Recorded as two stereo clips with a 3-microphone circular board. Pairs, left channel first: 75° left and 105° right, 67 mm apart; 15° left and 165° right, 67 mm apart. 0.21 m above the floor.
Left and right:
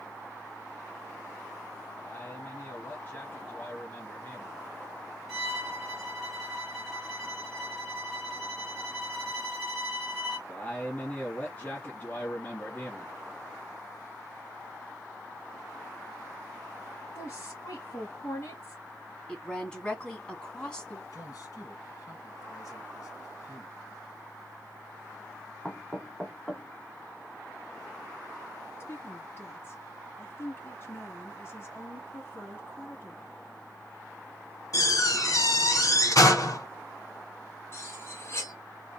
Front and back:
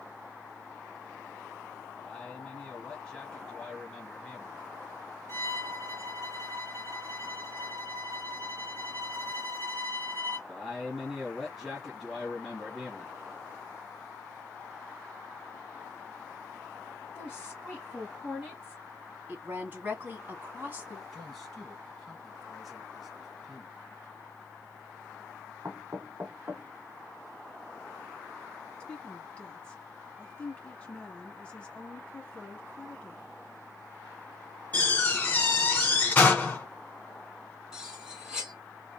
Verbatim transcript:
I many a wet jacket do I remember him. By many a wet jacket do I remember him. Those spiteful hornets. It ran directly across the... John Stewart counterfeits as his Speaking of deaths, I think each man is his own preferred creditor.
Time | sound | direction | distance
2.0 | a man speaking | 75° left | 1.2 m
5.3 | a violin | 160° left | 2.5 m
10.5 | a man speaking | 110° left | 1.5 m
17.1 | a woman speaking | 115° left | 1.7 m
19.3 | a woman speaking | 150° left | 1.6 m
21.1 | a man speaking | 105° left | 2.5 m
25.6 | knocking | 170° left | 1.6 m
28.8 | a woman speaking | 80° left | 1.3 m
34.7 | a door slam | 80° left | 1.5 m
37.7 | cutlery clinking | 115° left | 1.4 m